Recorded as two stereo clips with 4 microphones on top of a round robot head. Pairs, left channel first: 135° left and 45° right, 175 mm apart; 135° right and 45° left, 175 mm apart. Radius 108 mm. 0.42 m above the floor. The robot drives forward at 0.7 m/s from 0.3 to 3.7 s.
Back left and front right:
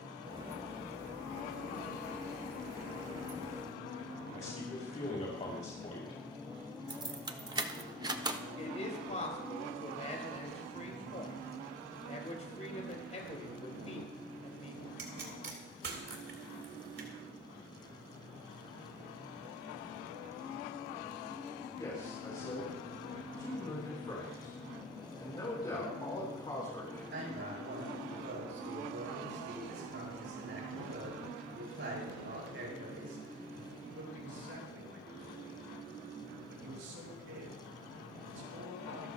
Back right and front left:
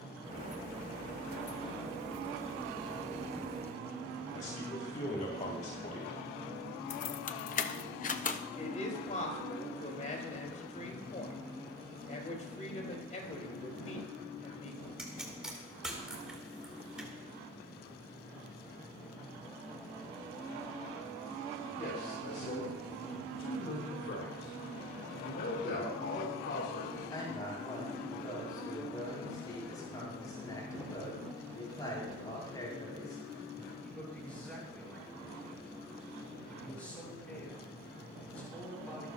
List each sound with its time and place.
4.3 s a man speaking: 175° right, 2.5 m
6.9 s keys jangling: 110° right, 1.0 m
8.6 s a man speaking: straight behind, 3 m
15.0 s a pop: 40° right, 2.5 m
21.8 s a man speaking: 160° right, 4 m
27.1 s a man speaking: 65° right, 7.5 m
33.8 s a man speaking: 50° right, 7 m